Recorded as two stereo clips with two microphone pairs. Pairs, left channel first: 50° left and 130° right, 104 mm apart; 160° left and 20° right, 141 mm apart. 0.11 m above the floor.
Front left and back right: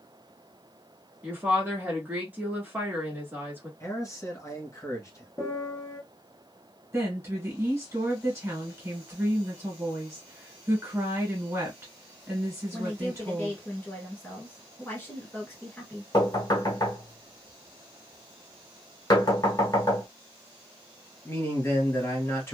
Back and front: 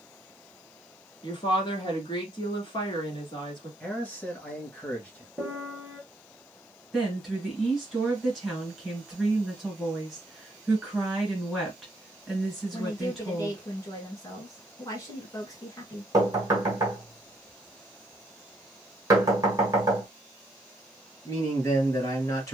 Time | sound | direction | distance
1.2 | a woman speaking | 175° left | 1.4 m
3.8 | a man speaking | 85° left | 1.3 m
5.4 | a piano | 70° left | 1.5 m
6.9 | a woman speaking | 105° right | 1.6 m
12.7 | a woman speaking | 110° left | 1.9 m
16.1 | knocking | 30° left | 1.1 m
21.2 | a man speaking | 105° left | 1.5 m